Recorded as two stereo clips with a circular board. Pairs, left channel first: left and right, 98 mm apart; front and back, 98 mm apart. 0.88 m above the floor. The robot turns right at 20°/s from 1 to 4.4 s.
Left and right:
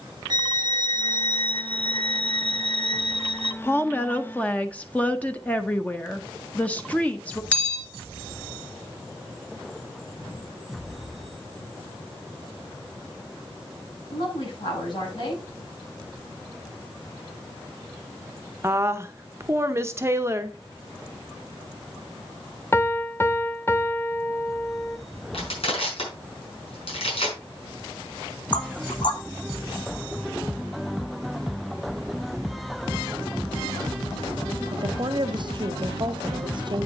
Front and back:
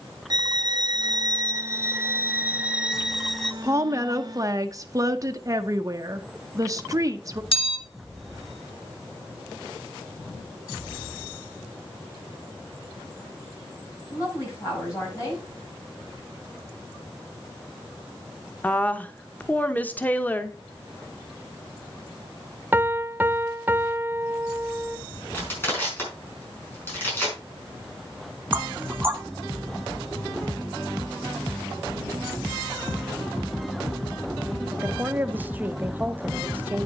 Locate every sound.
0.3 s a violin: 135° right, 0.6 m; by 3.5 s 85° right, 0.6 m
3.6 s a woman speaking: 140° left, 0.8 m; by 7.4 s 155° left, 0.8 m
7.5 s a bell: 15° left, 1.9 m
14.1 s a woman speaking: 55° left, 8 m
18.6 s a woman speaking: 55° right, 0.9 m
22.7 s a piano: 130° left, 0.6 m
25.3 s crushing: 70° left, 5.5 m
28.5 s knocking: 115° left, 1.0 m
34.7 s a woman speaking: 110° right, 0.7 m